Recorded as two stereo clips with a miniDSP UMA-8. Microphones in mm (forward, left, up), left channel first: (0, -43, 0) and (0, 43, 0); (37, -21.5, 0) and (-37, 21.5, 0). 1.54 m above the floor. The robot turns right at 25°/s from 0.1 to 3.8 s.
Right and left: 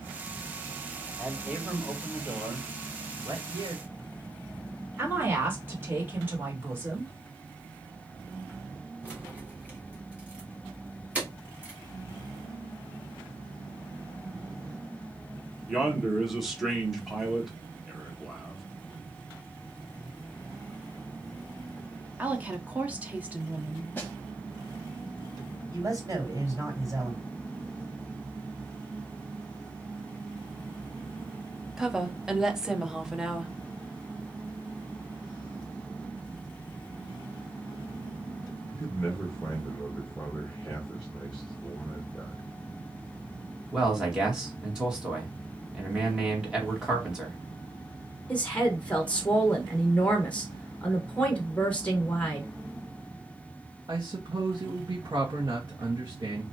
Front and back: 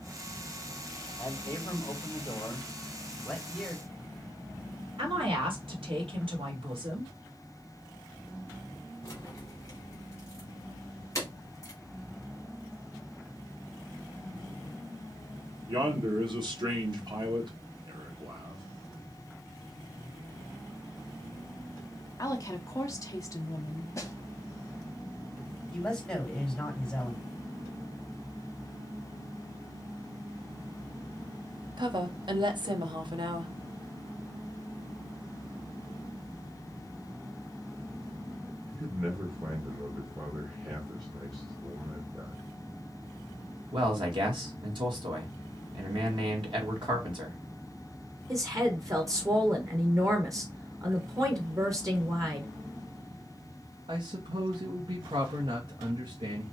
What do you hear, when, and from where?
1.2 s a man speaking: 10° right, 1.9 m; by 3.8 s 55° left, 1.9 m
5.0 s a woman speaking: 155° left, 2.5 m
9.0 s keys jangling: 20° left, 1.8 m
15.7 s a man speaking: straight behind, 1.6 m
22.2 s a woman speaking: 20° left, 0.9 m
23.9 s a snare drum: 35° right, 1.2 m
25.7 s a woman speaking: 40° left, 3 m
31.8 s a woman speaking: 175° left, 0.9 m
38.7 s a man speaking: 170° right, 1.5 m
43.7 s a man speaking: 170° left, 2 m
48.3 s a woman speaking: 165° right, 1.3 m
53.9 s a man speaking: 140° left, 1.4 m